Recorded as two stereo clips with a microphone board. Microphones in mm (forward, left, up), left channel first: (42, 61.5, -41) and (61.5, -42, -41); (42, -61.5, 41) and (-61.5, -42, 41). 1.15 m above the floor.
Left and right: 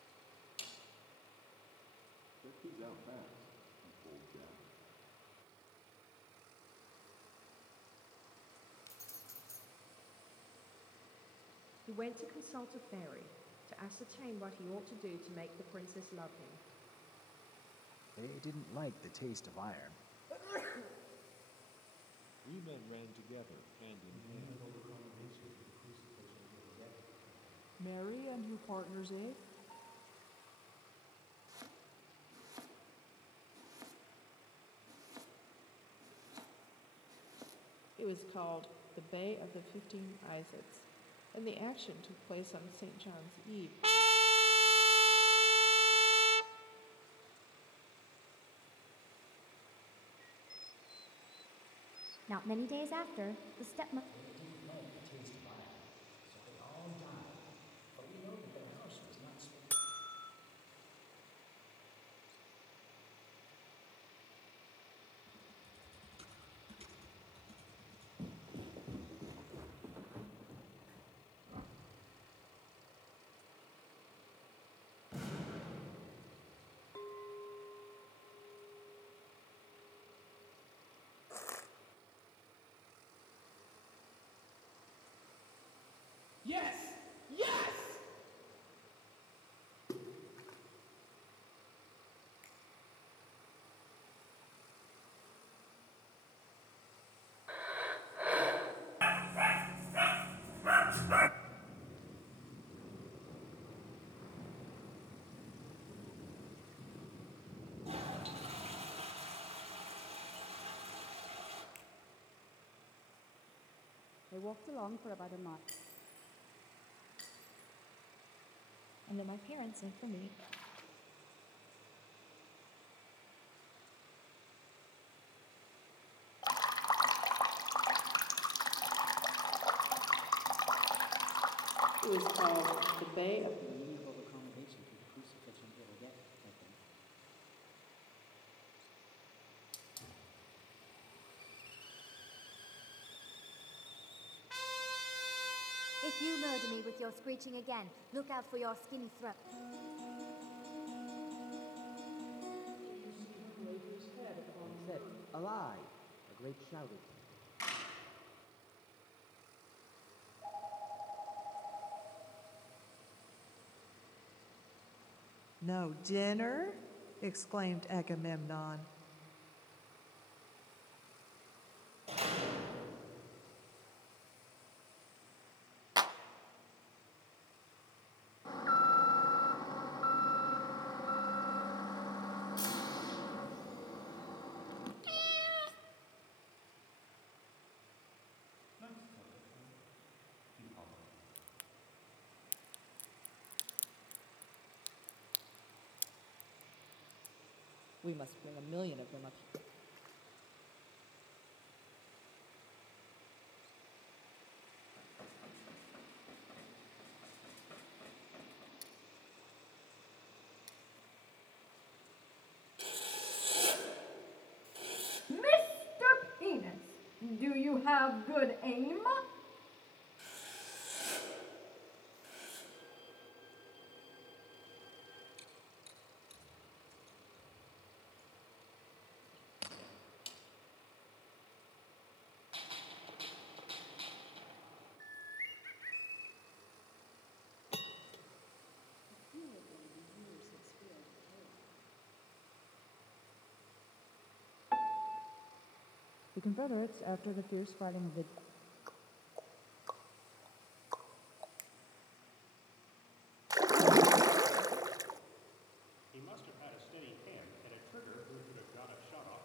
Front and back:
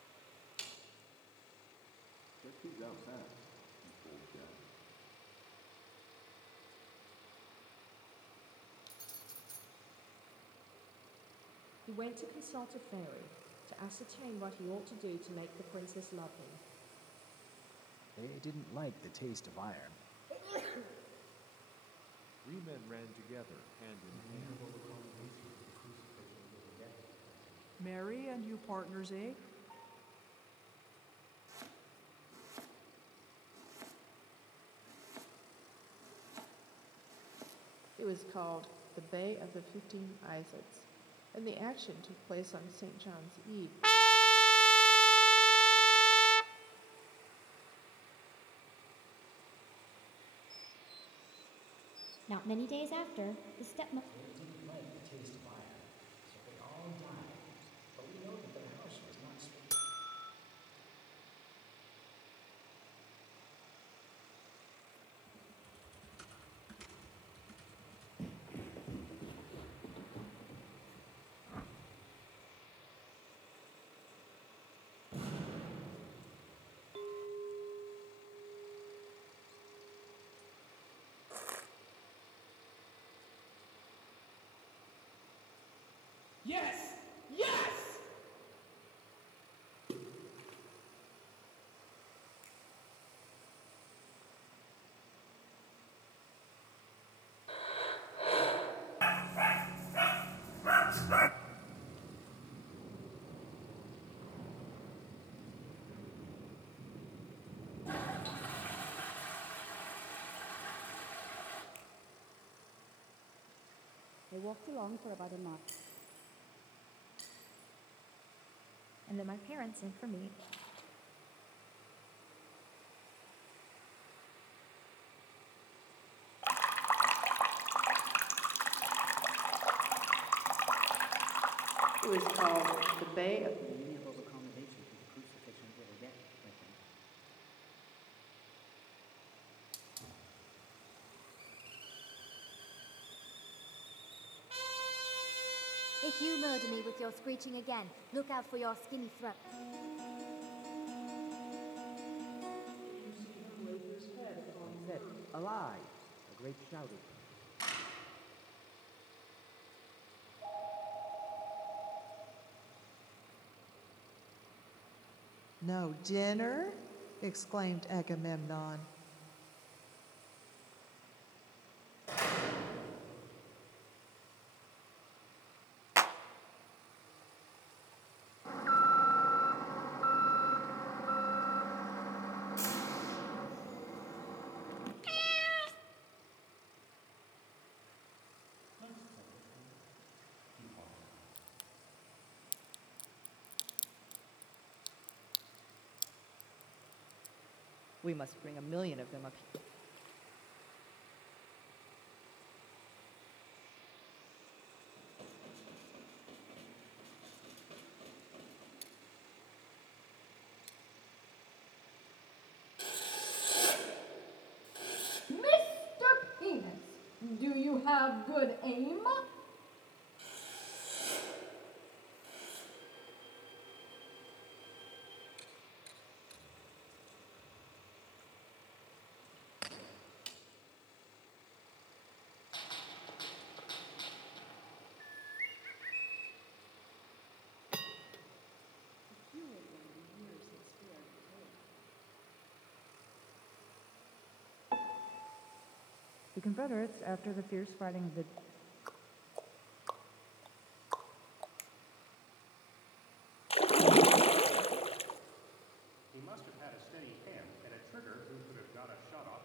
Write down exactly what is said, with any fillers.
Check these out fast, you old Jack. He went to consult a fairy to ascertain what he ought to do to make the princess love him. They didn't like the taste of iron. Three men ran together, hand in hand. Mary and you partners, eh? It was called the Bay of the Fifteen Isets, and the action took place on Saint John's Eve. Not many days after, the stepmother... They didn't like the taste of iron, so they all died. But we know that their house was not spared. Yes! Yes! They walked along for about a month. And then my parents sent for me. It was called the Bay of the Medieval Accommodation for the Crucifixion of Little Yet, I think. If you murder me with your screeching again, look out for your skinny throat. Did you see him wave his head at the horn said, alive! A great shouted. No dinner? Exclaimed Agamemnon. We must bring a million of them up here. Mister Penis, do you have good aim? The Confederates, after the fierce fighting of the He must have had a steady hand and a trigger who could have got a shot off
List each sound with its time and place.
0.6 s a snare drum: 70° left, 4.5 m
2.4 s a man speaking: 50° right, 1.9 m
8.9 s keys jangling: 35° left, 1.8 m
11.9 s a man speaking: 155° right, 1.2 m
18.2 s a man speaking: 40° left, 0.6 m
20.3 s a sneeze: 165° left, 1.6 m
22.4 s a man speaking: 100° left, 0.9 m
24.1 s a man speaking: 130° right, 6 m
27.8 s a woman speaking: 75° left, 0.8 m
29.7 s a piano: 60° left, 8 m
31.5 s chopping: 130° right, 2 m
38.0 s a woman speaking: 125° left, 1.1 m
43.8 s a trumpet: 90° right, 0.5 m
50.2 s a squeak: 5° left, 0.8 m
52.3 s a woman speaking: 10° right, 1.2 m
54.1 s a man speaking: 130° left, 4.5 m
59.7 s a buzzer: 30° left, 1.1 m
65.3 s typing on a keyboard: 105° right, 8 m
68.2 s footsteps: 100° right, 1.8 m; by 71.1 s straight ahead, 4 m
71.5 s a whoosh: 90° right, 1.6 m
75.1 s an explosion: 170° right, 7 m
77.0 s a clink: 160° left, 1.1 m
81.3 s crushing: 135° left, 1.0 m
86.5 s a shout: 45° right, 1.8 m
89.9 s a splash: 155° left, 2.5 m
92.4 s a finger snap: 155° right, 7.5 m
97.5 s breathing: 5° right, 2.0 m
99.0 s a dog barking: 30° right, 0.7 m
101.4 s snoring: 155° left, 4.5 m
107.8 s a toilet flushing: 85° right, 3 m
111.8 s a finger snap: 170° right, 3.5 m
114.3 s a woman speaking: 160° left, 0.5 m
115.7 s breaking glass: straight behind, 7 m
119.1 s a woman speaking: 100° left, 0.9 m
120.4 s a splash: 20° left, 1.9 m
126.4 s dripping: 55° left, 1.7 m
132.0 s a woman speaking: 70° left, 2 m
133.6 s a man speaking: 60° left, 2 m
139.7 s a hiss: 135° left, 2.0 m
144.5 s a trumpet: 170° right, 5 m
146.0 s a woman speaking: 45° right, 0.7 m
149.4 s a guitar: 105° right, 8 m
152.8 s a woman speaking: 50° right, 3.5 m
154.6 s a man speaking: 55° left, 0.9 m
157.1 s a camera shutter: 45° left, 9 m
160.2 s a phone ringing: 160° right, 3 m
165.6 s a woman speaking: 40° left, 0.8 m
172.1 s a door slam: 80° right, 4.5 m
176.0 s a clap: 125° right, 0.8 m
178.4 s an alarm: 50° left, 1.8 m
185.0 s a cat meowing: 95° right, 0.7 m
188.8 s a man speaking: 175° left, 5.5 m
191.3 s a crack: 25° left, 0.5 m
198.0 s a woman speaking: 110° right, 0.7 m
199.5 s a splash: 25° right, 0.8 m
204.9 s dishes clattering: 170° left, 3 m
208.8 s scissors: 30° right, 2.5 m
212.8 s writing: 50° right, 3 m
215.3 s a shout: 30° left, 0.5 m
220.2 s writing: 170° right, 7.5 m
222.7 s a violin: 130° left, 6.5 m
225.4 s chewing: 90° right, 6 m
230.3 s a snare drum: 70° left, 2.5 m
232.5 s a gunshot: 55° right, 3.5 m
235.0 s a bird: 45° left, 1.2 m
237.7 s a bell: 90° left, 1.1 m
239.1 s a woman speaking: 90° left, 2.5 m
244.7 s a piano: 175° right, 1.4 m
246.4 s a woman speaking: 60° left, 0.5 m
248.4 s ticking: 100° right, 0.6 m
251.6 s a finger snap: 40° right, 0.7 m
253.5 s a splash: 25° right, 0.5 m
256.1 s a man speaking: 115° left, 3 m